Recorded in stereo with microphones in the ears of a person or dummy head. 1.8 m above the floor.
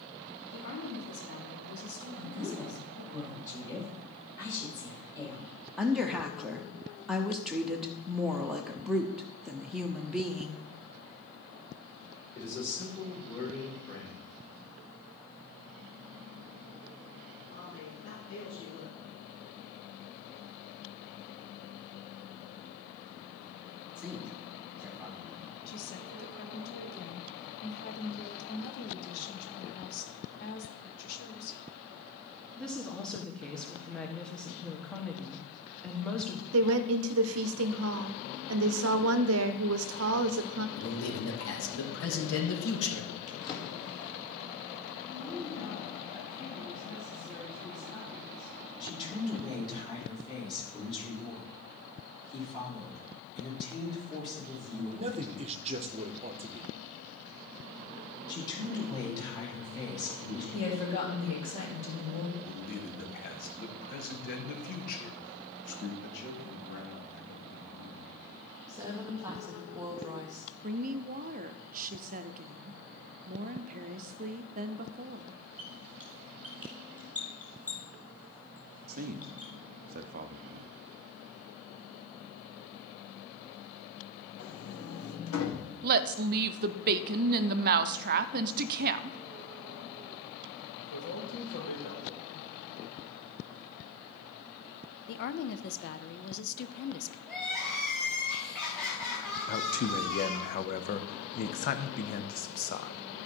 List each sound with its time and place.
0.5 s a woman speaking: 55° left (ahead or behind), 3.5 m
2.1 s a woman speaking: 15° left (ahead or behind), 5 m
5.8 s a woman speaking: 5° right (ahead or behind), 0.9 m
12.3 s a man speaking: 20° left (ahead or behind), 5 m
17.5 s a man speaking: 75° left (ahead or behind), 3 m
23.9 s a man speaking: centre (ahead or behind), 4 m
25.7 s a woman speaking: 55° left (ahead or behind), 1.3 m
32.6 s a woman speaking: 5° left (ahead or behind), 1.5 m
36.5 s a woman speaking: 80° right, 0.7 m
40.8 s a man speaking: 75° left (ahead or behind), 2 m
43.3 s a drawer: 30° left (ahead or behind), 1.9 m
45.1 s a woman speaking: 25° left (ahead or behind), 3.5 m
48.8 s a woman speaking: 30° left (ahead or behind), 5 m
54.9 s a man speaking: 35° right (ahead or behind), 0.8 m
58.3 s a woman speaking: 25° left (ahead or behind), 2.0 m
60.5 s a woman speaking: 40° left (ahead or behind), 3 m
62.4 s a man speaking: 50° left (ahead or behind), 1.6 m
66.0 s a man speaking: 60° left (ahead or behind), 2.5 m
68.7 s a woman speaking: 20° right (ahead or behind), 1.9 m
70.6 s a woman speaking: 45° right (ahead or behind), 0.6 m
75.6 s a squeak: 10° right (ahead or behind), 2 m
78.9 s a man speaking: 50° right (ahead or behind), 0.6 m
84.4 s a sliding door: 80° left, 2 m
85.8 s a woman speaking: 55° right (ahead or behind), 0.5 m
90.8 s a man speaking: 70° left (ahead or behind), 3.5 m
95.1 s a woman speaking: 60° left (ahead or behind), 0.7 m
97.3 s crying: 5° left (ahead or behind), 3.5 m
99.5 s a man speaking: 50° left (ahead or behind), 0.8 m